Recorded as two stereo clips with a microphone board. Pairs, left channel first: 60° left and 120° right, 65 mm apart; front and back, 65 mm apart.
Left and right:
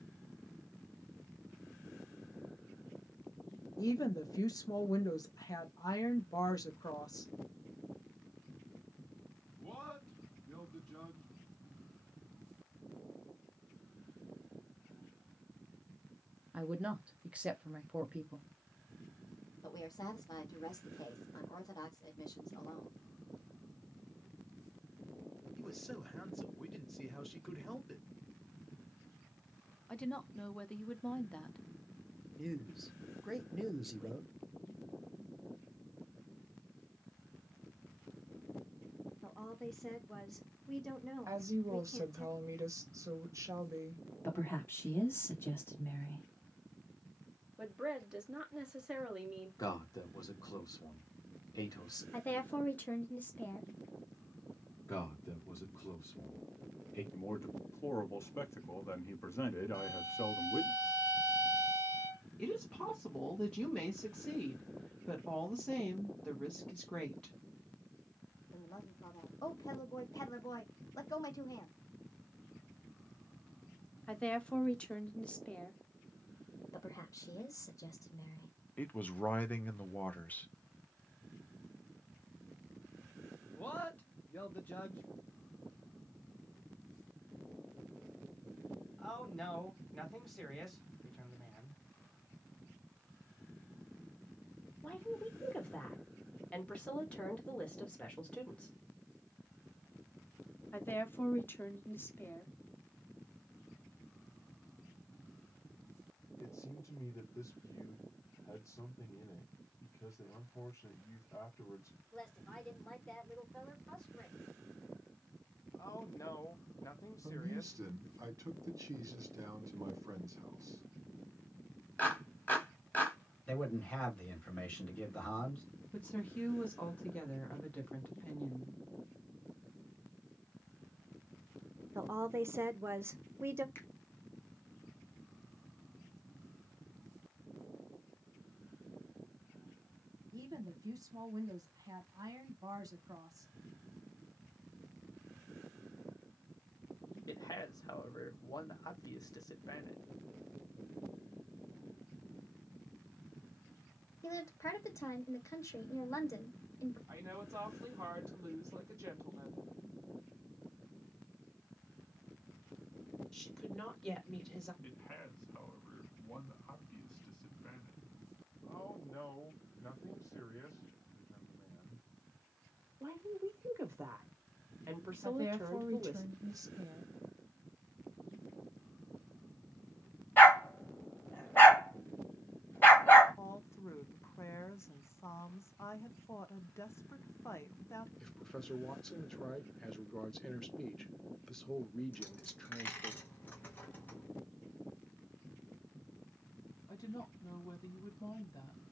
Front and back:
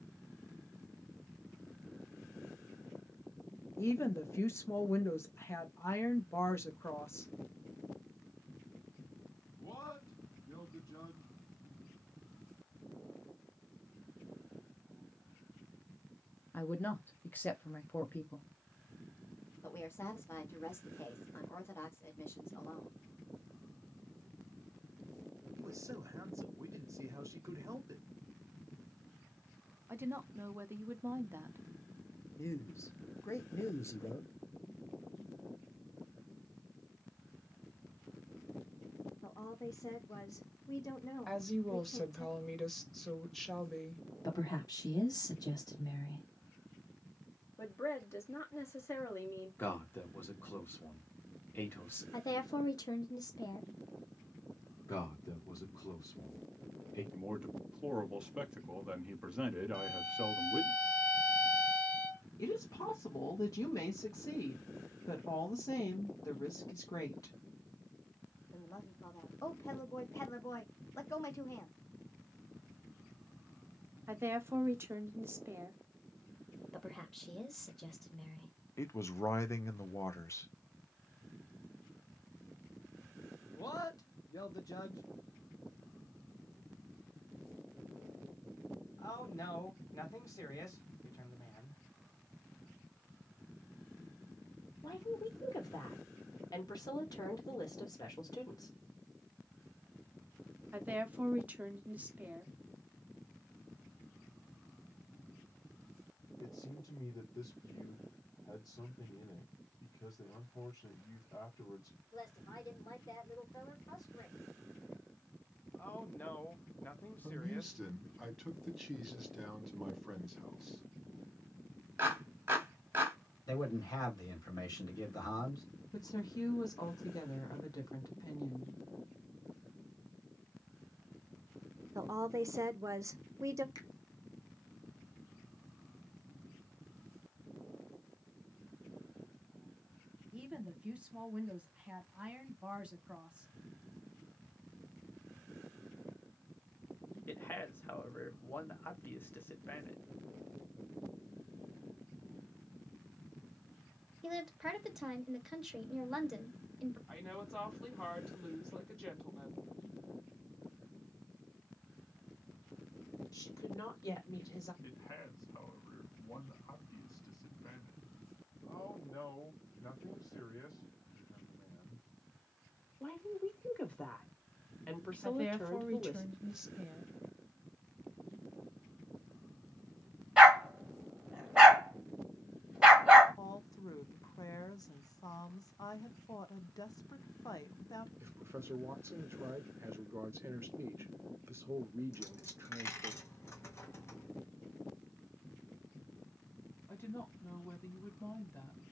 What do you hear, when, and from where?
3.8 s a woman speaking: 50° left, 0.7 m
9.6 s a man speaking: 30° right, 1.7 m
16.5 s a woman speaking: 55° right, 0.5 m
19.6 s a woman speaking: 55° left, 0.8 m
25.6 s a man speaking: 150° left, 0.8 m
29.9 s a woman speaking: 135° left, 0.5 m
32.4 s a man speaking: 35° right, 0.6 m
39.2 s a woman speaking: 25° right, 1.1 m
41.3 s a woman speaking: 85° right, 0.9 m
44.2 s a woman speaking: 5° left, 1.5 m
47.6 s a woman speaking: 45° right, 1.1 m
49.6 s a man speaking: 55° left, 1.1 m
52.1 s a woman speaking: straight ahead, 0.6 m
54.9 s a man speaking: 10° left, 1.2 m
57.1 s a man speaking: 105° left, 0.5 m
59.7 s a violin: 65° left, 1.5 m
62.4 s a woman speaking: 15° right, 1.0 m
68.5 s a woman speaking: 45° left, 1.1 m
74.1 s a woman speaking: 135° left, 0.7 m
76.7 s a woman speaking: 85° left, 1.0 m
78.8 s a man speaking: 5° left, 0.5 m
83.6 s a man speaking: straight ahead, 0.8 m
89.0 s a man speaking: 25° right, 1.7 m
94.8 s a woman speaking: 10° right, 1.5 m
100.7 s a woman speaking: 115° left, 0.7 m
106.4 s a man speaking: 20° left, 1.1 m
112.1 s a woman speaking: 15° right, 1.6 m
115.8 s a man speaking: 55° left, 0.7 m
117.2 s a man speaking: 90° right, 1.2 m
122.0 s a clap: 125° left, 1.0 m
123.5 s a man speaking: 10° right, 1.7 m
125.9 s a woman speaking: 10° right, 1.1 m
131.9 s a woman speaking: 160° right, 0.5 m
133.8 s a finger snap: 5° left, 0.8 m
140.3 s a woman speaking: 105° right, 0.9 m
147.3 s a man speaking: 60° left, 0.8 m
154.2 s a woman speaking: 95° left, 0.9 m
157.1 s a woman speaking: 80° right, 1.3 m
163.3 s a woman speaking: 20° right, 1.6 m
164.8 s a man speaking: 15° right, 2.0 m
168.6 s a man speaking: 20° left, 1.0 m
173.0 s a woman speaking: 70° right, 1.2 m
175.2 s a woman speaking: 100° right, 0.9 m
180.4 s a dog barking: 110° left, 1.1 m
183.4 s a woman speaking: 15° left, 0.5 m
188.2 s a man speaking: 140° left, 0.7 m
192.1 s a dropped coin: 15° left, 0.9 m
196.9 s a woman speaking: 55° left, 1.5 m